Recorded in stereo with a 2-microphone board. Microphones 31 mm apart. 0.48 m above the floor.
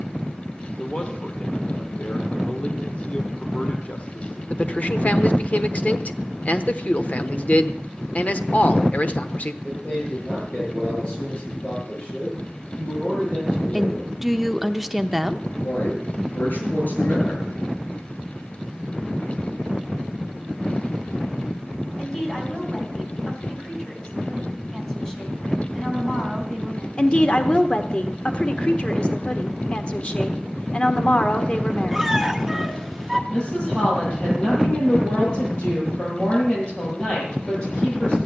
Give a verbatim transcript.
There was, for example, there a malignancy of perverted justice. The patrician families became extinct, as the feudal families did, and as all aristocracy. They did not get well as soon as he thought they should. He would order them to And do you understand them? Why, which was the matter? Indeed, I will wed thee, a pretty creature is the hoodie, answered she. And on the morrow they were married. Indeed, I will wed thee, a pretty creature is the hoodie, answered she. And on the morrow they were married. Missus Holland had nothing in the world to do from morning until night but to keep her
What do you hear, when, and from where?
0.8 s a man speaking: 45° left (ahead or behind), 1.6 m
4.5 s a man speaking: 45° left (ahead or behind), 0.9 m
9.6 s a man speaking: 35° left (ahead or behind), 8 m
13.7 s a woman speaking: 5° right (ahead or behind), 0.7 m
15.6 s a man speaking: 60° left (ahead or behind), 8 m
22.0 s a woman speaking: 10° left (ahead or behind), 3.5 m
27.0 s a woman speaking: 35° left (ahead or behind), 1.1 m
31.9 s a squeak: centre (ahead or behind), 1.1 m
33.3 s a woman speaking: 30° left (ahead or behind), 9.5 m